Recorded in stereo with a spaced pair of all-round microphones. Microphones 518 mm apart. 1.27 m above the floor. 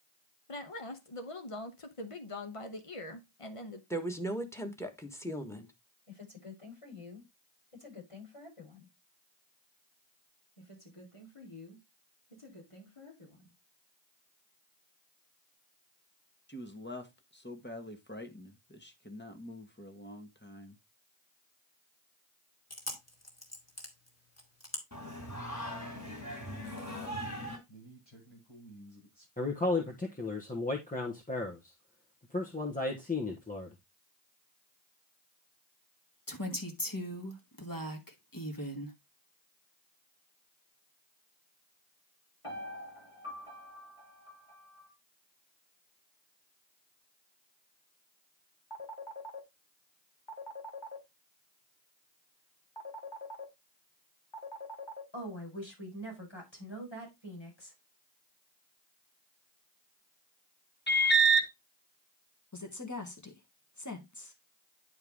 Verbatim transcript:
But at last the little dog took the big dog by the ear, and then the... There was no attempt at concealment. If it's a good thing for you, it's a good thing for everyone. If it's a good thing for you, it's a good thing for everyone. She was left so badly frightened that she could not move for a long time. Many technical means of expression. I recall in particular some white-crowned sparrows, the first ones I had seen in Florida. Twenty-two black even. Oh, I wish we'd never got to know that phoenix. Was it sagacity, sense,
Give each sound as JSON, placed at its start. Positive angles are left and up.
{"t": 0.5, "sound": "a woman speaking", "side_deg": 85, "distance_m": 1.2}
{"t": 3.9, "sound": "a woman speaking", "side_deg": 5, "distance_m": 1.4}
{"t": 6.1, "sound": "a woman speaking", "side_deg": 85, "distance_m": 8.0}
{"t": 10.6, "sound": "a woman speaking", "side_deg": 80, "distance_m": 4.0}
{"t": 16.5, "sound": "a man speaking", "side_deg": 20, "distance_m": 1.4}
{"t": 22.7, "sound": "chewing", "side_deg": 30, "distance_m": 2.5}
{"t": 24.9, "sound": "singing", "side_deg": 30, "distance_m": 2.5}
{"t": 27.7, "sound": "a man speaking", "side_deg": 90, "distance_m": 6.5}
{"t": 29.4, "sound": "a man speaking", "side_deg": 15, "distance_m": 1.3}
{"t": 36.3, "sound": "a woman speaking", "side_deg": 40, "distance_m": 1.9}
{"t": 42.4, "sound": "a piano", "side_deg": 80, "distance_m": 6.0}
{"t": 48.7, "sound": "a phone ringing", "side_deg": 55, "distance_m": 2.0}
{"t": 55.1, "sound": "a woman speaking", "side_deg": 55, "distance_m": 5.0}
{"t": 60.9, "sound": "an alarm", "side_deg": 20, "distance_m": 0.9}
{"t": 62.5, "sound": "a woman speaking", "side_deg": 35, "distance_m": 1.5}